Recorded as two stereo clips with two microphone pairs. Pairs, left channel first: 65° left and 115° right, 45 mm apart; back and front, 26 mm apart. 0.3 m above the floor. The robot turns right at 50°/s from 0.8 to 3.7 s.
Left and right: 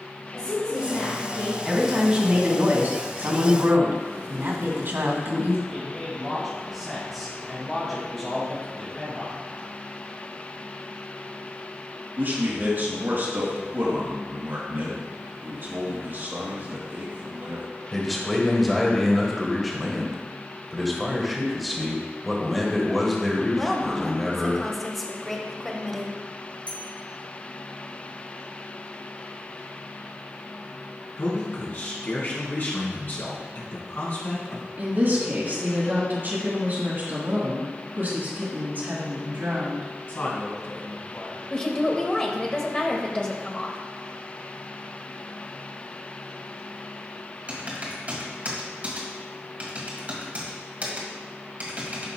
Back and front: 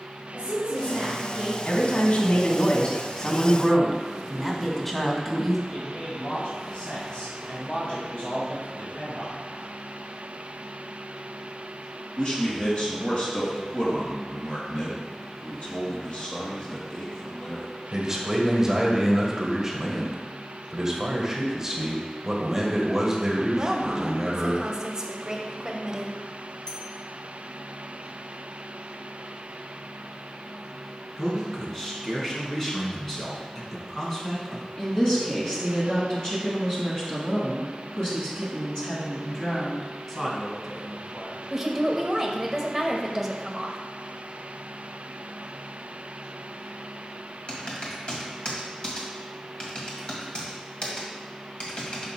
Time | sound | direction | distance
0.3 | a woman speaking | 10° right | 2 m
1.6 | a woman speaking | 150° left | 2.5 m
5.7 | a man speaking | 155° left | 2.5 m
12.2 | a man speaking | 150° right | 3 m
17.9 | a man speaking | 25° right | 1.5 m
23.6 | a woman speaking | 20° right | 1.0 m
26.7 | a bell | 120° left | 2 m
31.2 | a man speaking | 100° left | 2.5 m
34.8 | a woman speaking | 135° right | 1.6 m
40.1 | a man speaking | 95° left | 2 m
41.5 | a woman speaking | 70° left | 0.9 m
47.5 | typing on a keyboard | 155° right | 1.8 m